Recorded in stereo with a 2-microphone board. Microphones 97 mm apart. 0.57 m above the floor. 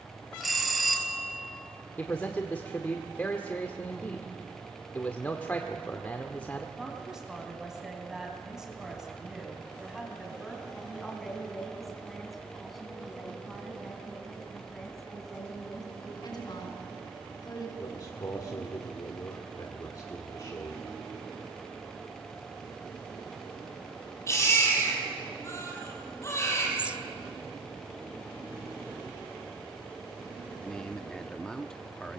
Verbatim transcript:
He presented this tribute very seriously indeed. It was no trifle for a man of his habit. Monk responded by saying that, insofar as he knew, there hadn't been birth. Had he already laid his plans for catching the lady party and connected with the prince and sending him to the Queen Mom? I once also little over that rest of the show. Name and amount are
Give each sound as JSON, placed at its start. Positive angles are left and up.
{"t": 0.4, "sound": "a bell", "side_deg": 0, "distance_m": 1.9}
{"t": 2.0, "sound": "a man speaking", "side_deg": 20, "distance_m": 1.1}
{"t": 6.8, "sound": "a woman speaking", "side_deg": -5, "distance_m": 4.0}
{"t": 10.8, "sound": "a woman speaking", "side_deg": 0, "distance_m": 4.5}
{"t": 16.2, "sound": "a woman speaking", "side_deg": 45, "distance_m": 5.5}
{"t": 17.8, "sound": "a man speaking", "side_deg": 40, "distance_m": 1.8}
{"t": 24.3, "sound": "a baby crying", "side_deg": 30, "distance_m": 6.5}
{"t": 26.8, "sound": "a bird", "side_deg": -15, "distance_m": 0.5}
{"t": 30.6, "sound": "a man speaking", "side_deg": 10, "distance_m": 0.7}